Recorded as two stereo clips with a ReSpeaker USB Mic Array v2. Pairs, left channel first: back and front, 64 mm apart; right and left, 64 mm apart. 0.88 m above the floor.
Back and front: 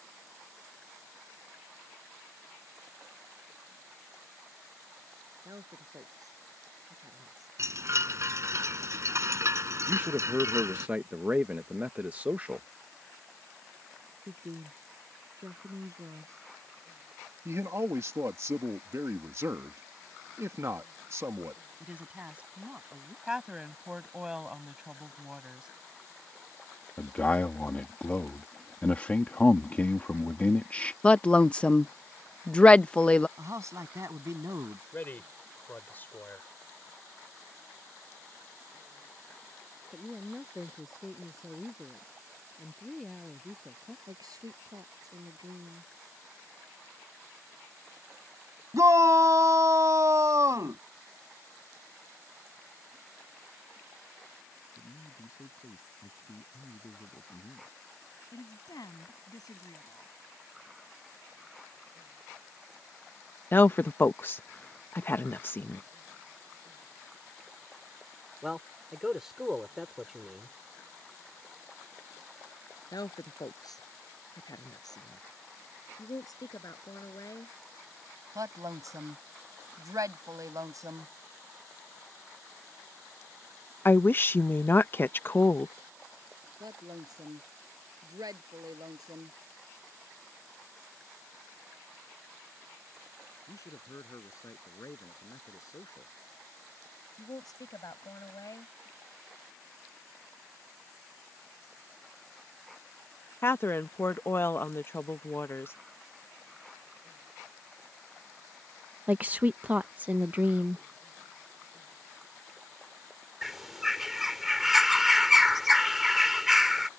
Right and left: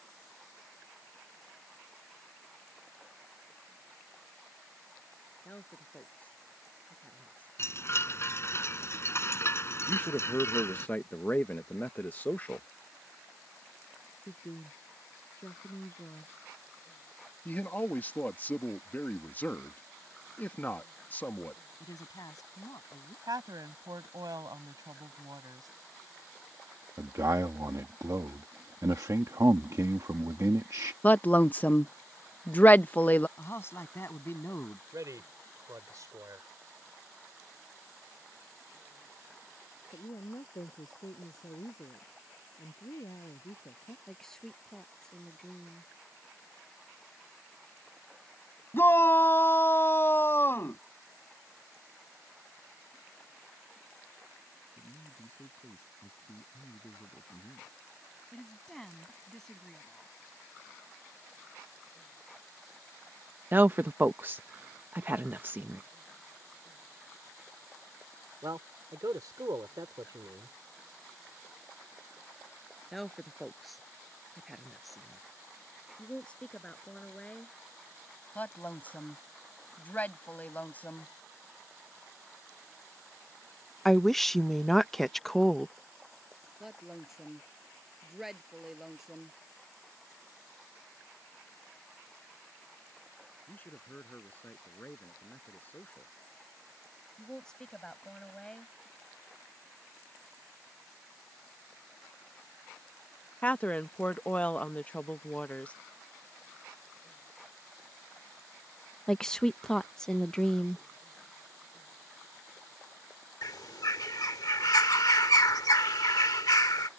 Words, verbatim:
You should have heard her recite The Raven at the Methodist Social. He had always thought Sybil very reserved, if not somewhat. It is a task, not a... Catherine poured oil on the troubled waters. A dial on it glowed, and a faint hum came from within it. But lonesome. Dreadfully lo- A house like that would be knowed. Ready, cried the squire. But you are not going to escape me so easily. In three hours you shall cut like sweet pots in the green. Goal! It may be so close as to be only visible from here. It is damned disagreeable. Now for the folks. I've had enough scenery. Well, I go to school, if that's what you mean. Now for the folks. I've had enough scenery. You won't speak about going away? But lonesome. Dreadfully lonesome. I wish you may not catch cold. But lonesome. Dreadfully lonesome. You should have heard her recite The Raven at the Methodist Social. You won't speak about going away? Catherine poured oil on the troubled waters. Like sweet thoughts in a dream.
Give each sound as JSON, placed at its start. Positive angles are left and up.
{"t": 5.5, "sound": "a woman speaking", "azimuth_deg": -25}
{"t": 7.6, "sound": "a chime", "azimuth_deg": -40}
{"t": 9.9, "sound": "a man speaking", "azimuth_deg": -50}
{"t": 14.3, "sound": "a woman speaking", "azimuth_deg": -40}
{"t": 17.4, "sound": "a man speaking", "azimuth_deg": -35}
{"t": 21.8, "sound": "a woman speaking", "azimuth_deg": -70}
{"t": 23.3, "sound": "a woman speaking", "azimuth_deg": 75}
{"t": 27.0, "sound": "a man speaking", "azimuth_deg": 115}
{"t": 31.0, "sound": "a woman speaking", "azimuth_deg": -125}
{"t": 33.4, "sound": "a man speaking", "azimuth_deg": -40}
{"t": 34.9, "sound": "a man speaking", "azimuth_deg": 120}
{"t": 39.9, "sound": "a woman speaking", "azimuth_deg": -90}
{"t": 44.1, "sound": "a woman speaking", "azimuth_deg": -5}
{"t": 48.7, "sound": "a shout", "azimuth_deg": -35}
{"t": 54.8, "sound": "a man speaking", "azimuth_deg": -145}
{"t": 58.3, "sound": "a woman speaking", "azimuth_deg": -175}
{"t": 63.5, "sound": "a woman speaking", "azimuth_deg": 140}
{"t": 68.4, "sound": "a man speaking", "azimuth_deg": 80}
{"t": 72.9, "sound": "a woman speaking", "azimuth_deg": 180}
{"t": 76.0, "sound": "a woman speaking", "azimuth_deg": -165}
{"t": 78.3, "sound": "a woman speaking", "azimuth_deg": -25}
{"t": 83.8, "sound": "a woman speaking", "azimuth_deg": -170}
{"t": 86.6, "sound": "a woman speaking", "azimuth_deg": 5}
{"t": 93.5, "sound": "a man speaking", "azimuth_deg": -150}
{"t": 97.2, "sound": "a woman speaking", "azimuth_deg": -170}
{"t": 103.4, "sound": "a woman speaking", "azimuth_deg": -150}
{"t": 109.1, "sound": "a woman speaking", "azimuth_deg": -25}
{"t": 113.4, "sound": "a bird", "azimuth_deg": -85}